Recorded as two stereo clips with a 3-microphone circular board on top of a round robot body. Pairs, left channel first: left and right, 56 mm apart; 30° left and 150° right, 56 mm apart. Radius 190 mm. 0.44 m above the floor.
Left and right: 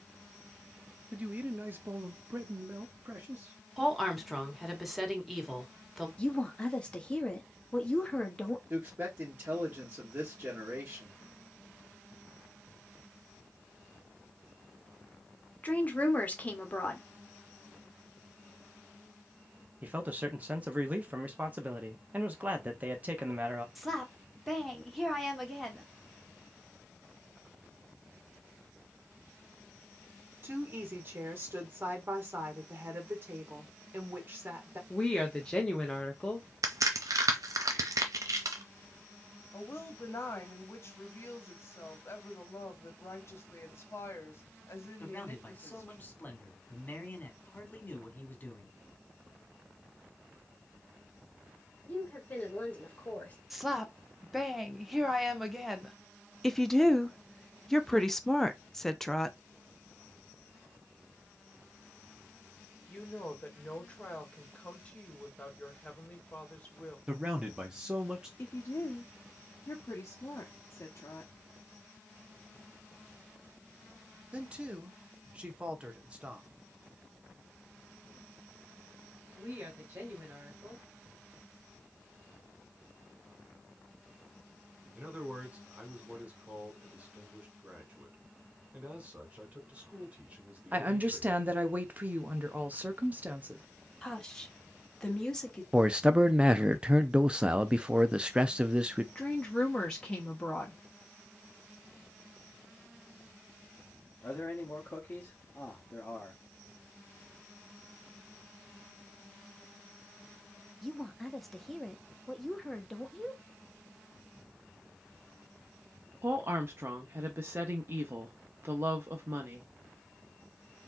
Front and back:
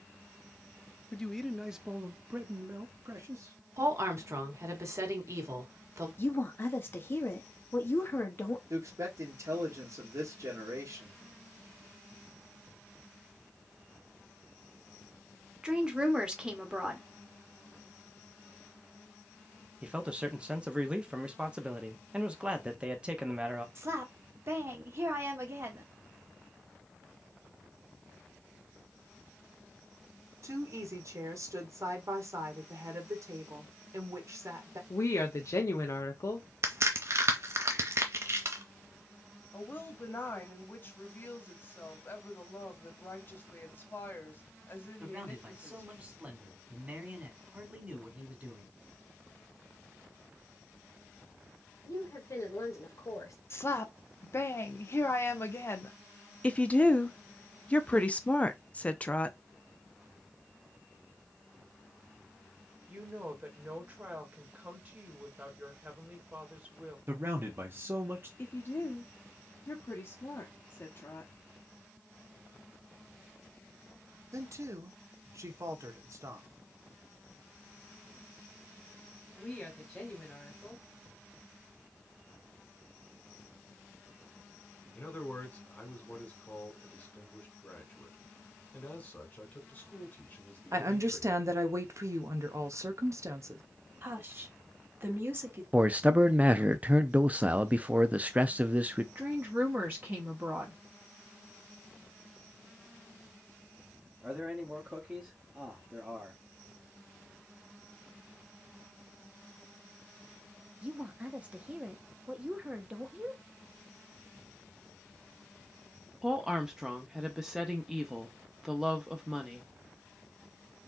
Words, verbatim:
Would you eat a nice bowl of bread and milk, Precious? Paul Armstrong had a besetting evil. The you want others to hear it. What you heard don't... To expect intelligence of this generation. Strange rumors came abroad. He felt a certain sense of relief from responsibility, and was glad that they had taken the matter up. Slap! Bang! Here I am again. Two easy chairs stood side by side at the head of the table, in which sat... We are the genuine article. A will benign in which reveals itself ever the love that righteously inspires, as in surrounded by so much splendor, the marionette hardly knew what he was doing. You have been in London, of course. Slap! Bang! Here I am again. If you do, you're pretty smart, said Trot. You know that no trial can come to you without your Heavenly Father's will. Surrounded by so much... If you do, you're pretty smart, said Trot. Then, too, she faltered and stopped. We are the genuine article. In other words, I was what is called a distinguished graduate, and as such I took to school teaching as the... I understand that I wait for you under all circumstances. Hush. The music is... For stubborn matter turned docile before the stress of this... Strange rumors came abroad. Are there any more cookies? Ah, there are. You want others to hear it. What you heard, don't you? Paul Armstrong had a besetting evil, the love of money.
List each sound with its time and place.
1.1 s a man speaking: 35° right, 0.9 m; by 3.6 s 135° right, 1.4 m
3.8 s a woman speaking: 175° right, 1.8 m
6.2 s a woman speaking: 30° left, 1.6 m
8.7 s a man speaking: 145° right, 1.8 m
15.6 s a woman speaking: 145° left, 1.7 m
19.8 s a man speaking: 100° right, 1.1 m
23.8 s a woman speaking: straight behind, 2 m
30.4 s a woman speaking: 135° right, 1.7 m
34.9 s a woman speaking: 20° left, 1.2 m
36.6 s a crack: 110° right, 0.8 m
39.5 s a woman speaking: 70° left, 1.6 m
45.0 s a man speaking: 150° left, 2 m
51.8 s a woman speaking: 40° left, 1.9 m
53.5 s a woman speaking: straight ahead, 1.4 m
56.4 s a woman speaking: 15° left, 0.9 m
62.9 s a woman speaking: 150° left, 2 m
67.1 s a man speaking: 155° right, 1.2 m
68.4 s a woman speaking: 65° left, 1.2 m
74.3 s a man speaking: 155° right, 1.3 m
79.3 s a woman speaking: 50° right, 1.6 m
85.0 s a man speaking: 25° right, 2.5 m
90.7 s a woman speaking: 145° right, 1.2 m
94.0 s a woman speaking: 170° left, 1.7 m
95.7 s a man speaking: 135° right, 0.7 m
99.2 s a woman speaking: 165° left, 1.5 m
104.2 s a man speaking: 145° left, 1.3 m
110.8 s a woman speaking: 175° left, 1.2 m
116.2 s a woman speaking: 65° right, 1.0 m